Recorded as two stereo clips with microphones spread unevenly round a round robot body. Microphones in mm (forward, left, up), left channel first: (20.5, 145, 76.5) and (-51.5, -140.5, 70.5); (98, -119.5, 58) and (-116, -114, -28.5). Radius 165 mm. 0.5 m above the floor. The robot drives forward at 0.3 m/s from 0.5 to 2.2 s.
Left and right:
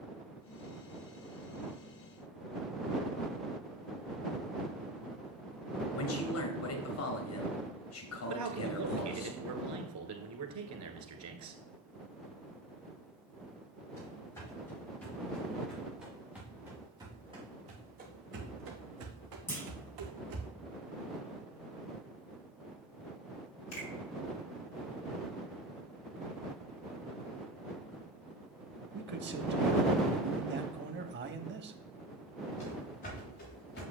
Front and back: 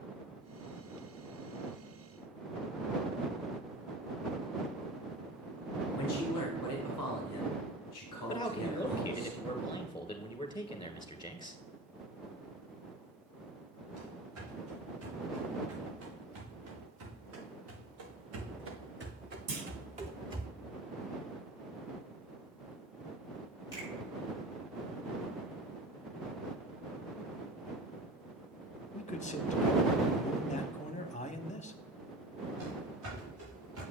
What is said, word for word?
When she learned what had befallen him, she called together... But how can you locate it if you were blindfolded when you were taken there, Mister Jenks? We could sit in that corner, I in this.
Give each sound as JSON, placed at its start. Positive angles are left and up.
{"t": 6.0, "sound": "a man speaking", "azimuth_deg": 85, "distance_m": 1.6}
{"t": 8.3, "sound": "a man speaking", "azimuth_deg": -80, "distance_m": 1.9}
{"t": 14.0, "sound": "running footsteps", "azimuth_deg": 155, "distance_m": 4.5}
{"t": 19.5, "sound": "a clunk", "azimuth_deg": 160, "distance_m": 3.0}
{"t": 23.7, "sound": "a finger snap", "azimuth_deg": 105, "distance_m": 4.5}
{"t": 28.9, "sound": "a man speaking", "azimuth_deg": -75, "distance_m": 1.1}
{"t": 32.6, "sound": "running footsteps", "azimuth_deg": 145, "distance_m": 3.5}